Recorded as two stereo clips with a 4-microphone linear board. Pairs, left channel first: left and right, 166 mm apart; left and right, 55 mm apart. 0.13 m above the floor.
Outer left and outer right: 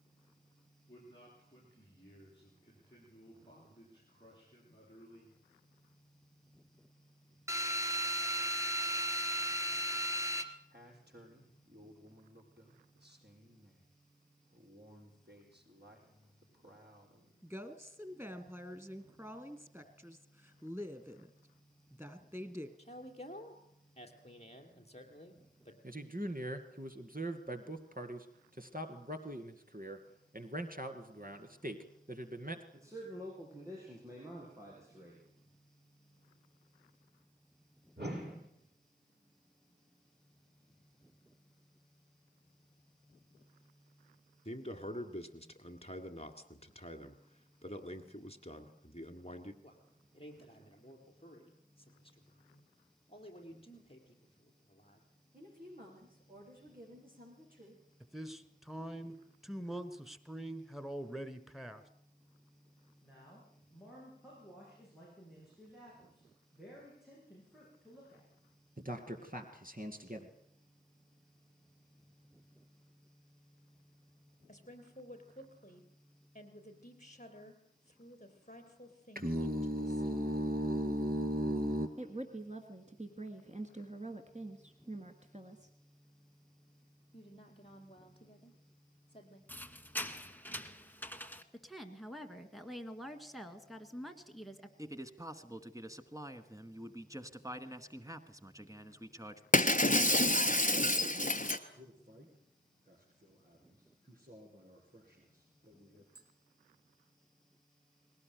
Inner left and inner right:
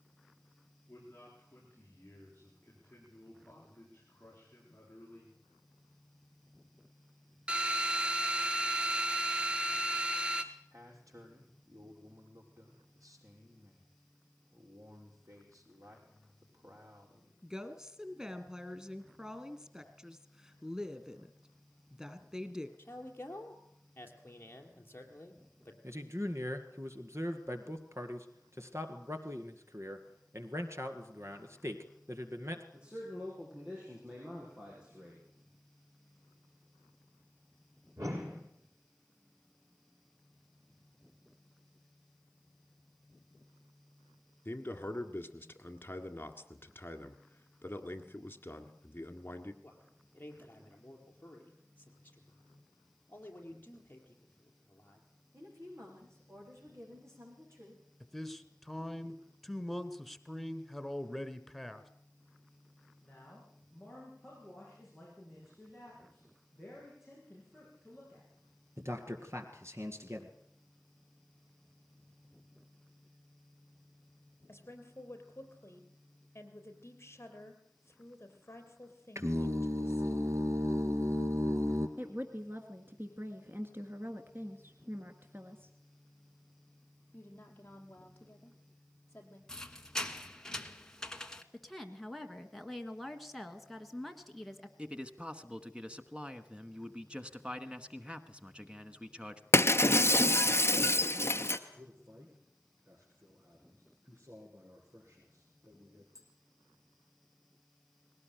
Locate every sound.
0.9 s a man speaking: 25° left (ahead or behind), 9.5 m
7.5 s a drill: 20° right (ahead or behind), 1.6 m
10.7 s a man speaking: 75° right (ahead or behind), 5.5 m
17.4 s a woman speaking: 15° right (ahead or behind), 1.9 m
22.8 s a man speaking: 40° left (ahead or behind), 3 m
25.8 s a man speaking: 55° right (ahead or behind), 2 m
32.7 s a man speaking: 15° right (ahead or behind), 6 m
38.0 s a whoosh: 80° right, 6.5 m
44.5 s a man speaking: 35° left (ahead or behind), 1.8 m
49.6 s a man speaking: 30° left (ahead or behind), 4.5 m
55.3 s a woman speaking: 55° right (ahead or behind), 9 m
58.0 s a man speaking: centre (ahead or behind), 1.3 m
63.0 s a man speaking: 5° right (ahead or behind), 8.5 m
68.8 s a man speaking: 55° right (ahead or behind), 2 m
74.5 s a woman speaking: 45° left (ahead or behind), 3 m
79.2 s singing: 60° right (ahead or behind), 1.6 m
82.0 s a woman speaking: 40° right (ahead or behind), 1.5 m
87.1 s a woman speaking: 30° left (ahead or behind), 4 m
89.5 s a squeak: 10° left (ahead or behind), 1.2 m
91.5 s a woman speaking: centre (ahead or behind), 1.6 m
94.8 s a man speaking: 20° right (ahead or behind), 1.1 m
99.5 s breaking glass: 50° left (ahead or behind), 0.9 m
101.7 s a man speaking: 55° right (ahead or behind), 5 m
106.2 s tapping: 80° right, 3 m